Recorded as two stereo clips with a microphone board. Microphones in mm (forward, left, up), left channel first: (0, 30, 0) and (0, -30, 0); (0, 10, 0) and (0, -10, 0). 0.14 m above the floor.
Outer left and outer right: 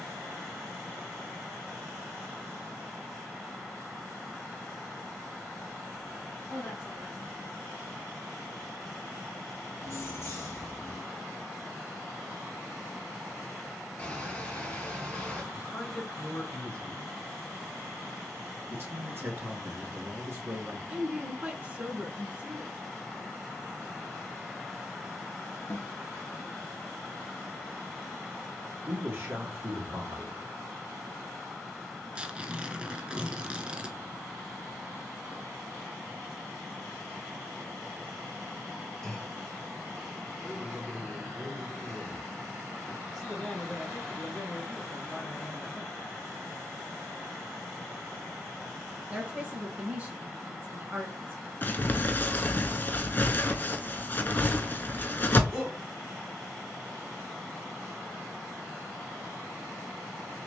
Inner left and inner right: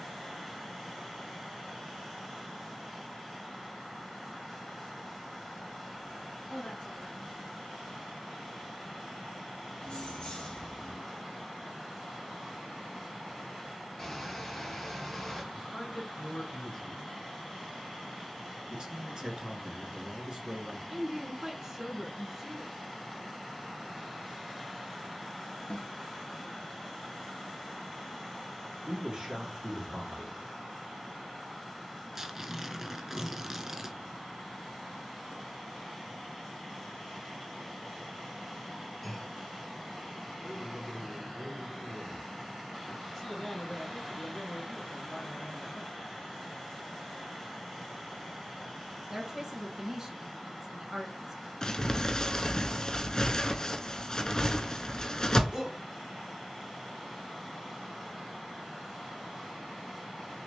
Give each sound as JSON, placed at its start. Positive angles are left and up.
{"t": 6.5, "sound": "a woman speaking", "side_deg": 40, "distance_m": 1.8}
{"t": 9.8, "sound": "keys jangling", "side_deg": 50, "distance_m": 1.6}
{"t": 14.0, "sound": "crushing", "side_deg": 20, "distance_m": 2.5}
{"t": 15.5, "sound": "a man speaking", "side_deg": 20, "distance_m": 1.1}
{"t": 18.7, "sound": "a man speaking", "side_deg": -40, "distance_m": 1.6}
{"t": 20.9, "sound": "a woman speaking", "side_deg": -25, "distance_m": 1.2}
{"t": 25.7, "sound": "a snare drum", "side_deg": 55, "distance_m": 1.1}
{"t": 28.9, "sound": "a man speaking", "side_deg": -45, "distance_m": 1.8}
{"t": 32.1, "sound": "tearing paper", "side_deg": -20, "distance_m": 0.5}
{"t": 39.0, "sound": "a clunk", "side_deg": 10, "distance_m": 1.6}
{"t": 40.4, "sound": "a man speaking", "side_deg": 20, "distance_m": 2.0}
{"t": 43.1, "sound": "a man speaking", "side_deg": 15, "distance_m": 1.7}
{"t": 49.1, "sound": "a woman speaking", "side_deg": -25, "distance_m": 1.5}
{"t": 51.6, "sound": "crumpling", "side_deg": 35, "distance_m": 0.5}
{"t": 55.5, "sound": "a shout", "side_deg": -50, "distance_m": 2.5}